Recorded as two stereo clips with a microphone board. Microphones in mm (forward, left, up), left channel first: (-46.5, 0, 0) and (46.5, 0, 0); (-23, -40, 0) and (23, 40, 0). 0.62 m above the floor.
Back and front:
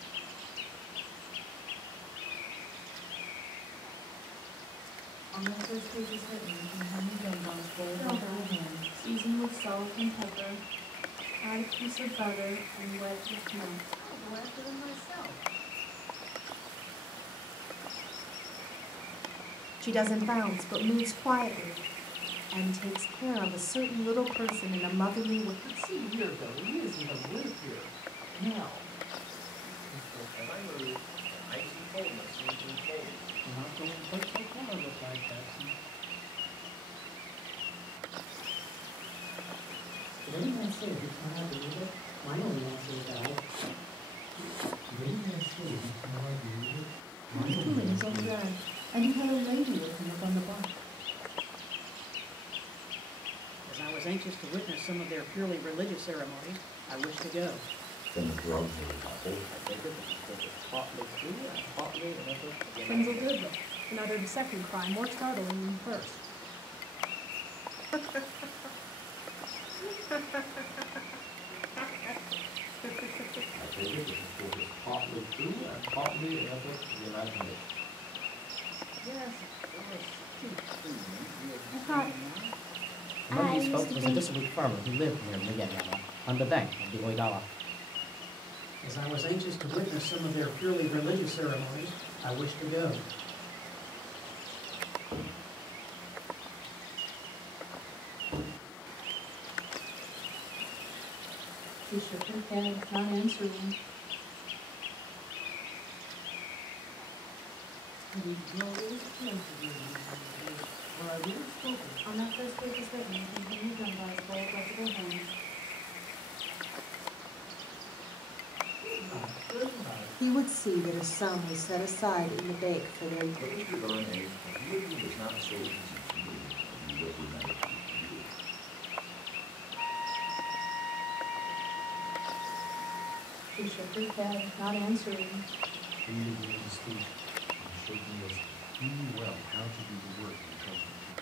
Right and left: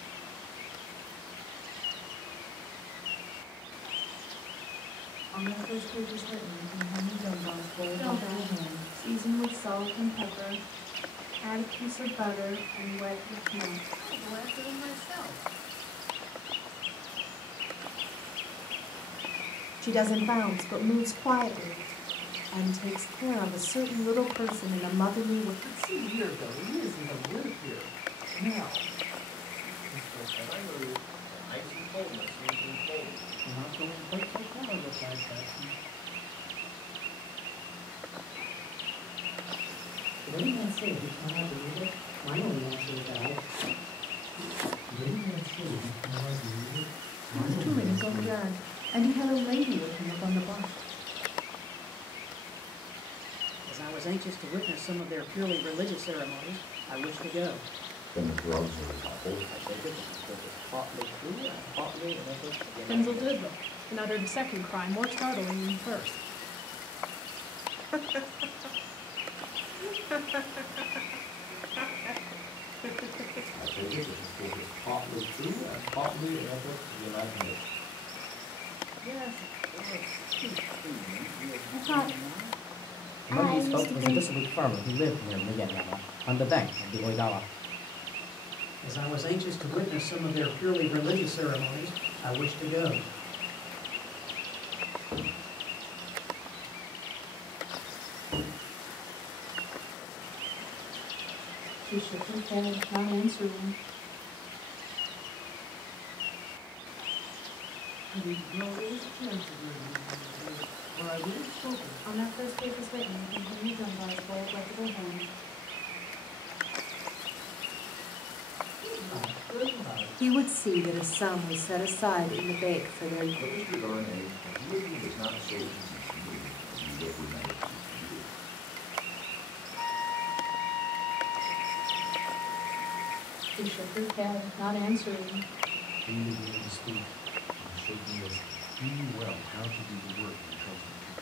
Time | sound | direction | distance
5.3 | a woman speaking | 75° right | 1.8 m
7.9 | a woman speaking | 5° right | 1.7 m
14.0 | a woman speaking | 150° left | 1.0 m
19.8 | a woman speaking | 95° right | 0.8 m
25.6 | a woman speaking | 55° right | 2.5 m
30.4 | a man speaking | 100° right | 1.8 m
33.5 | a man speaking | 95° left | 0.6 m
40.3 | a man speaking | 145° right | 1.4 m
43.5 | chopping | 15° right | 1.8 m
44.9 | a man speaking | 10° right | 1.9 m
47.4 | a woman speaking | 20° right | 0.9 m
53.7 | a man speaking | 65° left | 0.7 m
58.1 | a man speaking | 155° right | 1.1 m
59.5 | a man speaking | 35° left | 0.7 m
62.9 | a woman speaking | 40° right | 0.6 m
67.9 | laughter | 135° left | 0.5 m
73.5 | a man speaking | 125° right | 1.4 m
79.0 | a man speaking | 15° left | 0.7 m
81.7 | a woman speaking | 105° right | 0.7 m
83.3 | a man speaking | 95° right | 0.6 m
88.8 | a man speaking | 150° right | 1.6 m
95.1 | a cupboard door | 10° left | 0.7 m
101.8 | a woman speaking | 130° right | 1.7 m
108.1 | a woman speaking | 170° right | 1.3 m
112.0 | a woman speaking | 55° right | 1.8 m
118.8 | a man speaking | 55° right | 2.5 m
120.2 | a woman speaking | straight behind | 0.7 m
123.4 | a man speaking | 85° right | 1.5 m
129.8 | a flute | 70° right | 1.0 m
133.5 | a woman speaking | 50° right | 2 m
136.1 | a man speaking | 125° right | 1.5 m
138.8 | a man speaking | 65° right | 0.9 m